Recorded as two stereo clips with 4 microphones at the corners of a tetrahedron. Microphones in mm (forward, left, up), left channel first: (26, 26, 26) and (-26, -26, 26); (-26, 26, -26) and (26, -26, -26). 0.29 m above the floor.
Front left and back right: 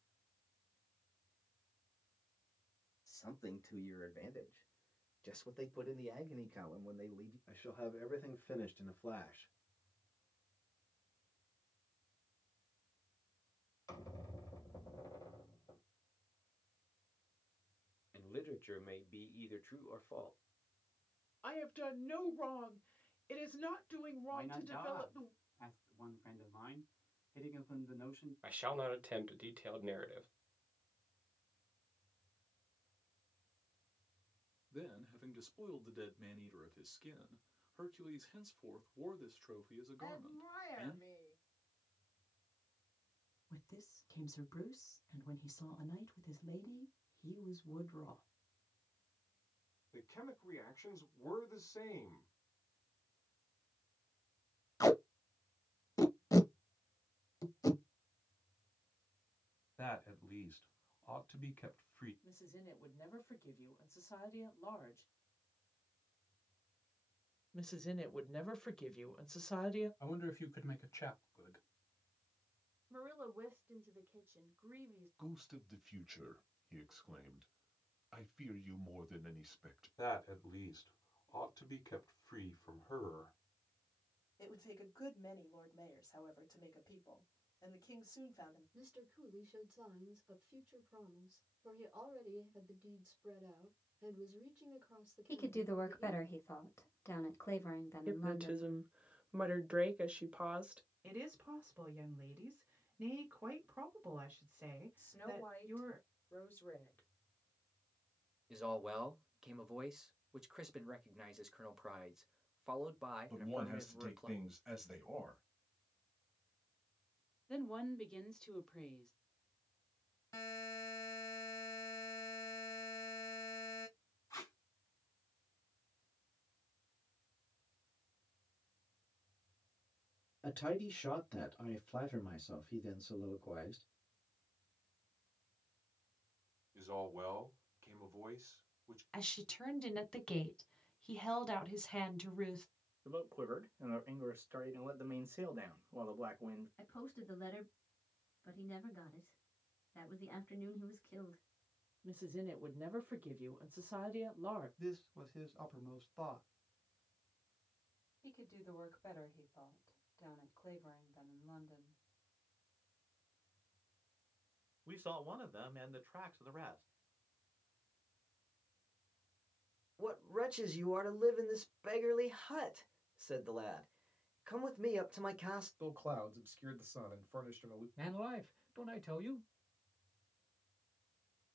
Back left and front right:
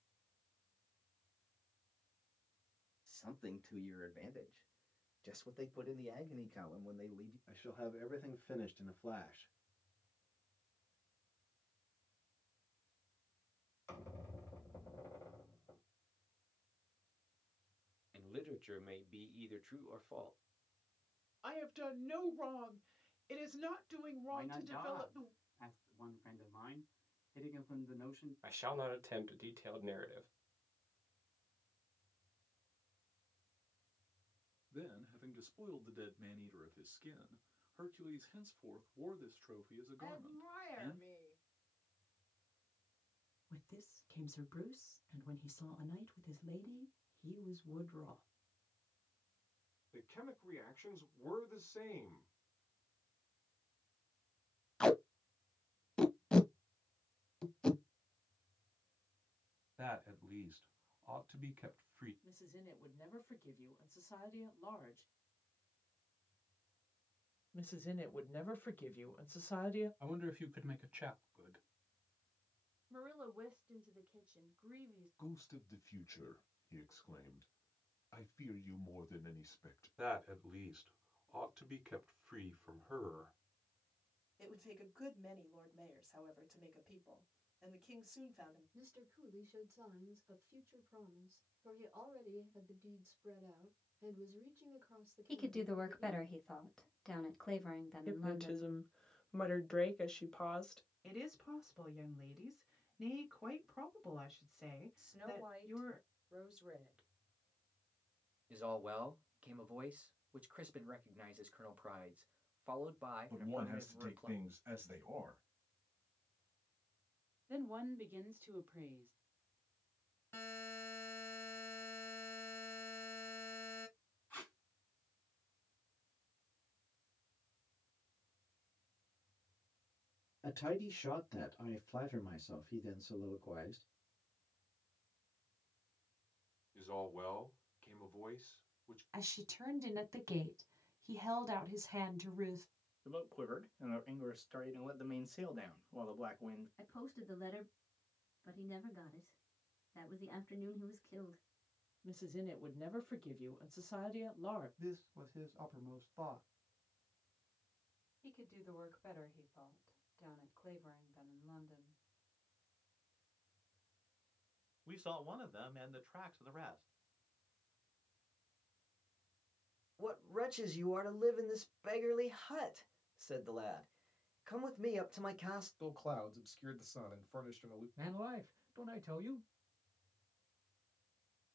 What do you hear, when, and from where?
3.1 s a man speaking: 60° left, 1.8 m; by 7.4 s 130° right, 1.4 m
7.5 s a man speaking: 90° left, 1.1 m
13.9 s a squeak: 80° left, 2 m
18.1 s a man speaking: 35° left, 1.0 m
21.4 s a woman speaking: 30° left, 1.1 m
24.3 s a man speaking: 90° left, 2.5 m
28.4 s a man speaking: 75° right, 1.3 m
34.7 s a man speaking: 60° right, 1.2 m
40.0 s a woman speaking: 75° left, 2.5 m
43.5 s a woman speaking: 80° left, 2.5 m
49.9 s a man speaking: 80° left, 2 m
54.8 s tape being pulled: 60° left, 0.8 m
59.8 s a man speaking: straight ahead, 1.7 m
62.2 s a woman speaking: 85° left, 2 m
67.5 s a woman speaking: 125° left, 1.0 m
70.0 s a man speaking: 20° left, 1.8 m
72.9 s a woman speaking: 105° right, 1.1 m
75.2 s a man speaking: 145° left, 1.5 m
80.0 s a man speaking: 40° left, 2 m
84.4 s a woman speaking: 40° left, 2.5 m
88.7 s a woman speaking: 80° right, 1.4 m
95.3 s a woman speaking: 60° left, 1.3 m
98.1 s a woman speaking: 165° right, 1.0 m
101.0 s a woman speaking: 125° right, 1.5 m
105.0 s a woman speaking: 25° left, 1.6 m
108.5 s a man speaking: 65° right, 0.9 m
113.3 s a man speaking: 60° right, 1.7 m
117.5 s a woman speaking: 25° right, 1.1 m
120.3 s a buzzer: 85° left, 2.5 m
124.3 s tape being pulled: 70° left, 2.5 m
130.4 s a man speaking: 105° left, 1.3 m
136.8 s a man speaking: 170° right, 1.6 m
139.1 s a woman speaking: 30° right, 1.3 m
143.1 s a man speaking: 135° right, 1.3 m
146.8 s a woman speaking: 100° left, 2 m
152.0 s a woman speaking: 155° right, 1.3 m
154.8 s a man speaking: 40° right, 1.4 m
158.2 s a woman speaking: 80° left, 2.5 m
164.9 s a man speaking: 105° right, 1.0 m
170.0 s a man speaking: 105° right, 1.0 m
175.8 s a man speaking: 135° right, 1.8 m
178.0 s a man speaking: 55° right, 1.2 m